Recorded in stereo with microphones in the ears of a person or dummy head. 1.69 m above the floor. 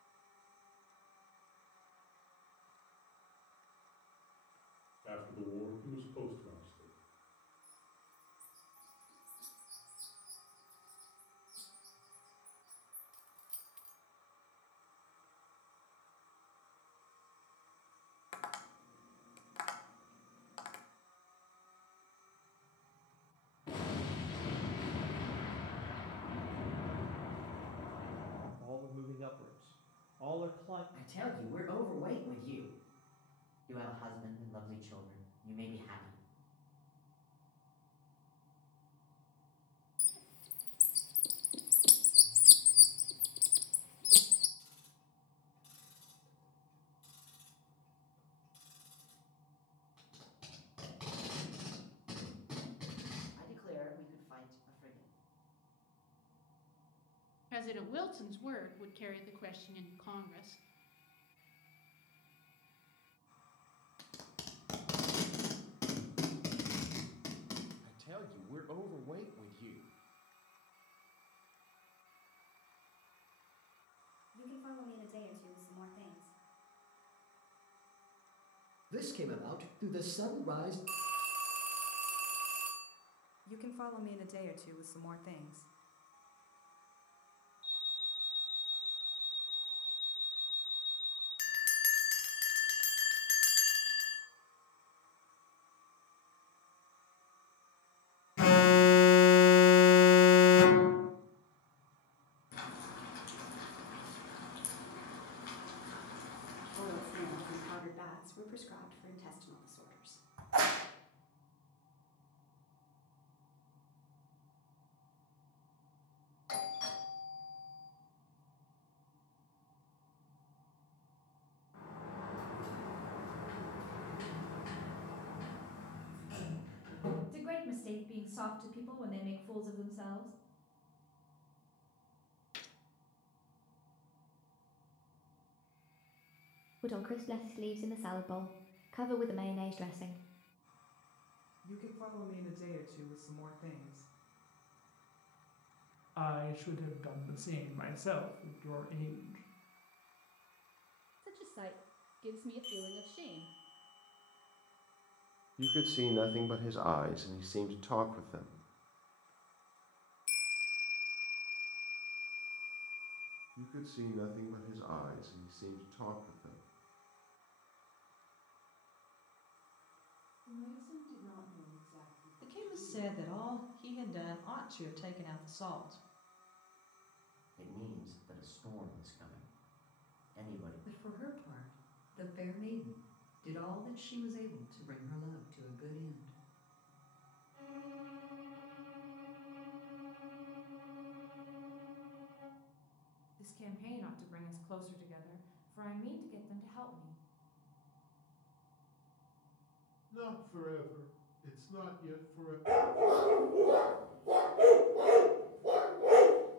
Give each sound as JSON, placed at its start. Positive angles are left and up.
{"t": 5.0, "sound": "a man speaking", "side_deg": 25, "distance_m": 5.5}
{"t": 7.6, "sound": "a bird", "side_deg": -15, "distance_m": 3.0}
{"t": 13.1, "sound": "keys jangling", "side_deg": -5, "distance_m": 0.7}
{"t": 18.3, "sound": "tapping", "side_deg": 30, "distance_m": 0.8}
{"t": 23.7, "sound": "an explosion", "side_deg": 20, "distance_m": 1.3}
{"t": 28.6, "sound": "a man speaking", "side_deg": -35, "distance_m": 0.8}
{"t": 30.9, "sound": "a man speaking", "side_deg": 75, "distance_m": 2.5}
{"t": 33.7, "sound": "a man speaking", "side_deg": -15, "distance_m": 3.5}
{"t": 40.0, "sound": "a bird", "side_deg": 35, "distance_m": 0.5}
{"t": 44.6, "sound": "ticking", "side_deg": 25, "distance_m": 5.5}
{"t": 50.0, "sound": "tape being pulled", "side_deg": -5, "distance_m": 4.5}
{"t": 53.4, "sound": "a man speaking", "side_deg": 65, "distance_m": 3.5}
{"t": 57.5, "sound": "a woman speaking", "side_deg": 45, "distance_m": 1.1}
{"t": 64.0, "sound": "tape being pulled", "side_deg": 15, "distance_m": 1.2}
{"t": 67.8, "sound": "a man speaking", "side_deg": -25, "distance_m": 1.1}
{"t": 74.3, "sound": "a woman speaking", "side_deg": 50, "distance_m": 2.5}
{"t": 78.9, "sound": "a man speaking", "side_deg": -45, "distance_m": 1.6}
{"t": 80.9, "sound": "a phone ringing", "side_deg": -35, "distance_m": 1.3}
{"t": 83.5, "sound": "a woman speaking", "side_deg": 65, "distance_m": 1.0}
{"t": 87.6, "sound": "an alarm", "side_deg": -10, "distance_m": 2.0}
{"t": 91.4, "sound": "a bell", "side_deg": 30, "distance_m": 1.0}
{"t": 98.4, "sound": "an alarm", "side_deg": 65, "distance_m": 0.8}
{"t": 102.5, "sound": "frying", "side_deg": 50, "distance_m": 3.5}
{"t": 106.8, "sound": "a woman speaking", "side_deg": 65, "distance_m": 2.5}
{"t": 110.4, "sound": "a crack", "side_deg": -75, "distance_m": 1.3}
{"t": 116.5, "sound": "a doorbell", "side_deg": 80, "distance_m": 5.5}
{"t": 121.7, "sound": "a sliding door", "side_deg": 70, "distance_m": 3.0}
{"t": 127.3, "sound": "a woman speaking", "side_deg": 0, "distance_m": 2.5}
{"t": 132.5, "sound": "a gunshot", "side_deg": 45, "distance_m": 0.7}
{"t": 136.8, "sound": "a woman speaking", "side_deg": 5, "distance_m": 0.7}
{"t": 141.6, "sound": "a woman speaking", "side_deg": 75, "distance_m": 1.6}
{"t": 146.2, "sound": "a woman speaking", "side_deg": 80, "distance_m": 1.7}
{"t": 151.2, "sound": "a woman speaking", "side_deg": -25, "distance_m": 0.5}
{"t": 152.6, "sound": "a chime", "side_deg": 85, "distance_m": 2.5}
{"t": 155.6, "sound": "a man speaking", "side_deg": -5, "distance_m": 0.8}
{"t": 160.3, "sound": "a bell", "side_deg": 40, "distance_m": 0.8}
{"t": 163.6, "sound": "a man speaking", "side_deg": -75, "distance_m": 0.9}
{"t": 170.5, "sound": "a woman speaking", "side_deg": 10, "distance_m": 3.5}
{"t": 172.4, "sound": "a woman speaking", "side_deg": 20, "distance_m": 1.9}
{"t": 177.6, "sound": "a man speaking", "side_deg": -20, "distance_m": 3.0}
{"t": 180.8, "sound": "a woman speaking", "side_deg": 40, "distance_m": 3.0}
{"t": 187.5, "sound": "a violin", "side_deg": -20, "distance_m": 4.5}
{"t": 193.4, "sound": "a woman speaking", "side_deg": 60, "distance_m": 2.0}
{"t": 200.1, "sound": "a man speaking", "side_deg": 25, "distance_m": 4.0}
{"t": 202.7, "sound": "a dog barking", "side_deg": -35, "distance_m": 3.0}